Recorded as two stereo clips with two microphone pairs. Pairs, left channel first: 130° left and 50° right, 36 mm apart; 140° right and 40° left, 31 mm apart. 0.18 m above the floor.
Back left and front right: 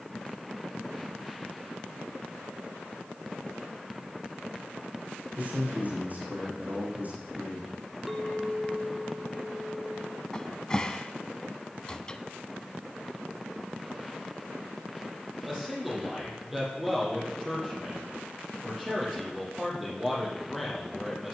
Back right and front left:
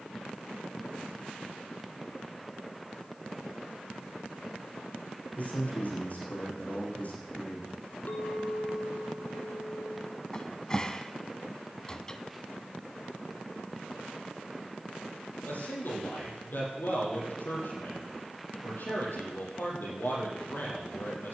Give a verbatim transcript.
Listen to the square below this tree. A single light doth well with churchmen, for charity will hardly water the ground where it must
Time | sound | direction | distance
5.4 | a man speaking | 95° right | 9 m
8.1 | a clink | 135° right | 1.4 m
10.3 | a cupboard door | straight behind | 1.0 m
15.4 | a man speaking | 135° right | 7 m